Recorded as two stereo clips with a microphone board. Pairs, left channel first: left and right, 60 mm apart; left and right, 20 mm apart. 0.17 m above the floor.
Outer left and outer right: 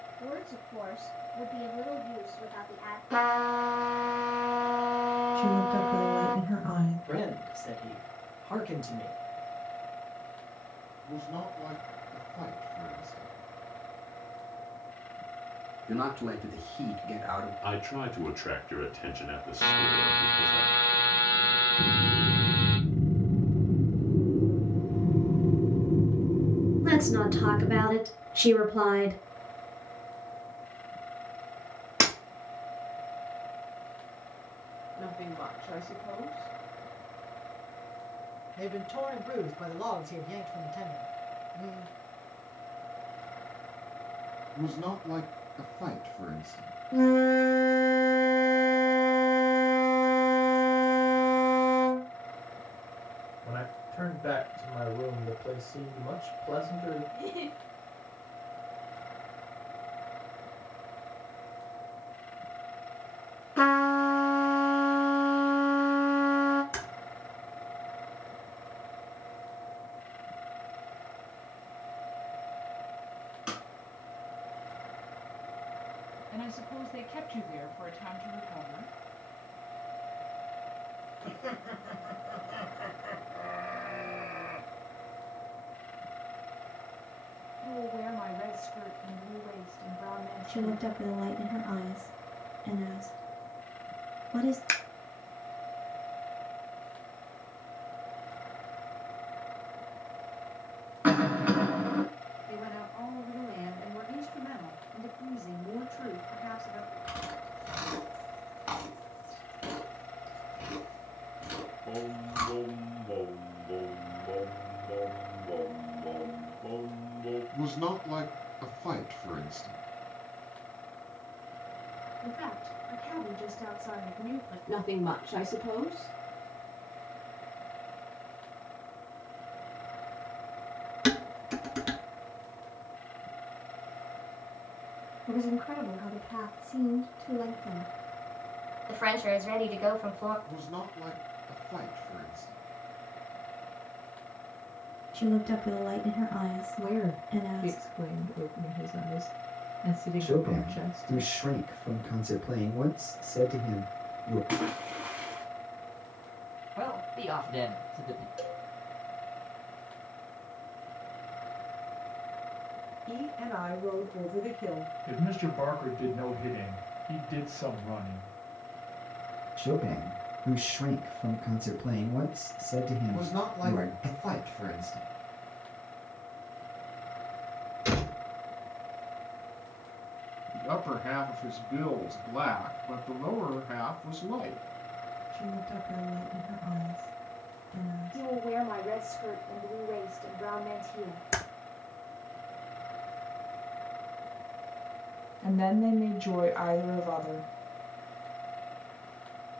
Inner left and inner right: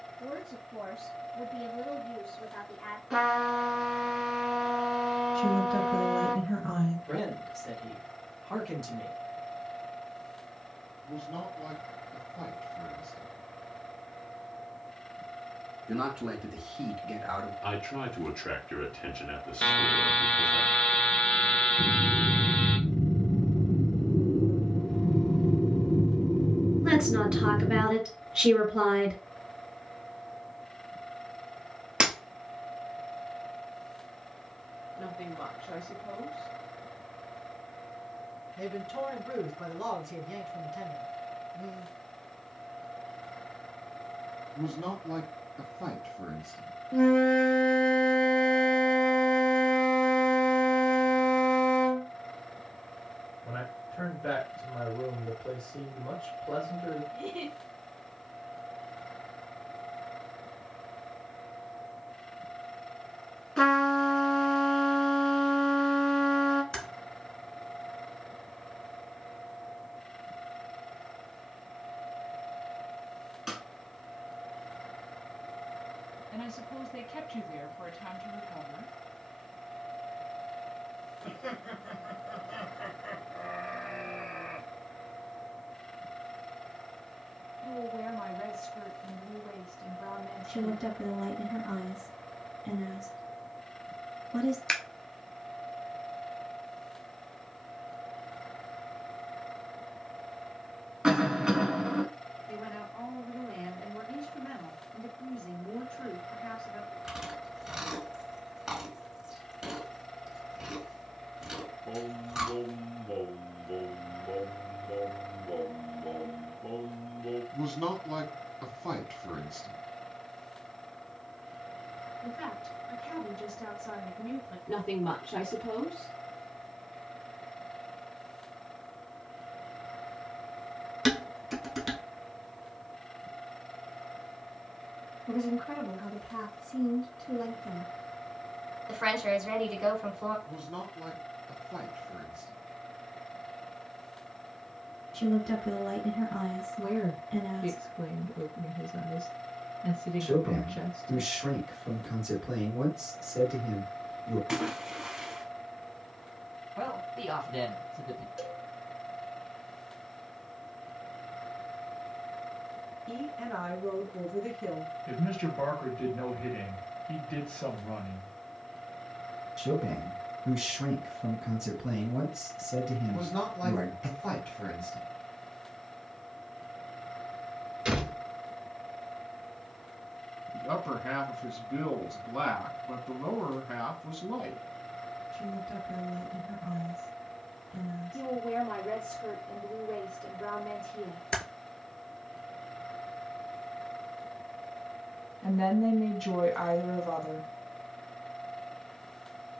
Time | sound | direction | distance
0.2 | a woman speaking | 20° right (ahead or behind) | 1.4 m
3.1 | a trumpet | 15° right (ahead or behind) | 1.4 m
5.3 | a woman speaking | 25° left (ahead or behind) | 1.5 m
7.1 | a man speaking | 15° left (ahead or behind) | 1.6 m
11.1 | a man speaking | 50° left (ahead or behind) | 3 m
15.9 | a man speaking | 35° right (ahead or behind) | 1.4 m
17.6 | a man speaking | 55° left (ahead or behind) | 2 m
19.6 | a buzzer | 60° left (ahead or behind) | 0.7 m
21.8 | breathing | 40° left (ahead or behind) | 0.8 m
26.8 | a woman speaking | 35° right (ahead or behind) | 2 m
32.0 | breaking glass | 45° right (ahead or behind) | 1.8 m
35.0 | a woman speaking | 45° left (ahead or behind) | 2.5 m
38.6 | a man speaking | 5° right (ahead or behind) | 1.1 m
44.5 | a man speaking | 10° right (ahead or behind) | 1.9 m
46.9 | a flute | 65° left (ahead or behind) | 0.7 m
53.4 | a man speaking | 55° left (ahead or behind) | 1.9 m
57.1 | a giggle | 60° right (ahead or behind) | 1.5 m
63.6 | a trumpet | 30° left (ahead or behind) | 0.9 m
66.7 | typing on a keyboard | 40° left (ahead or behind) | 1.0 m
73.5 | a snare drum | 15° right (ahead or behind) | 1.1 m
76.3 | a woman speaking | 25° left (ahead or behind) | 1.3 m
81.2 | laughter | 55° left (ahead or behind) | 2.5 m
87.6 | a woman speaking | 15° left (ahead or behind) | 1.6 m
90.5 | a woman speaking | centre (ahead or behind) | 1.4 m
94.7 | scissors | 45° left (ahead or behind) | 0.8 m
101.0 | a cough | 30° right (ahead or behind) | 1.2 m
102.5 | a woman speaking | 45° left (ahead or behind) | 3 m
107.0 | chewing | 25° right (ahead or behind) | 2.5 m
111.8 | singing | 20° left (ahead or behind) | 1.9 m
117.5 | a man speaking | 10° left (ahead or behind) | 1.0 m
122.2 | a woman speaking | 25° left (ahead or behind) | 1.7 m
124.7 | a woman speaking | 65° left (ahead or behind) | 3 m
131.1 | dishes clattering | 10° right (ahead or behind) | 1.1 m
135.3 | a woman speaking | 20° left (ahead or behind) | 1.8 m
138.9 | a woman speaking | 30° right (ahead or behind) | 1.1 m
140.5 | a man speaking | 45° right (ahead or behind) | 1.4 m
145.1 | a woman speaking | 15° left (ahead or behind) | 1.3 m
146.8 | a woman speaking | 55° left (ahead or behind) | 1.9 m
150.2 | a man speaking | 25° right (ahead or behind) | 1.8 m
154.5 | a splash | 25° right (ahead or behind) | 0.7 m
156.8 | a man speaking | 20° right (ahead or behind) | 1.3 m
158.4 | a cowbell | 10° right (ahead or behind) | 0.9 m
163.1 | a woman speaking | 25° right (ahead or behind) | 1.1 m
165.1 | a man speaking | 60° left (ahead or behind) | 2.5 m
169.6 | a man speaking | 25° right (ahead or behind) | 1.5 m
173.1 | a man speaking | 50° left (ahead or behind) | 2.5 m
177.8 | a door slam | 50° right (ahead or behind) | 1.7 m
180.5 | a man speaking | 5° left (ahead or behind) | 1.6 m
185.3 | a woman speaking | 20° right (ahead or behind) | 2.5 m
188.1 | a woman speaking | 45° left (ahead or behind) | 3 m
191.3 | typing on a keyboard | 50° left (ahead or behind) | 0.6 m
195.4 | a woman speaking | 10° left (ahead or behind) | 1.0 m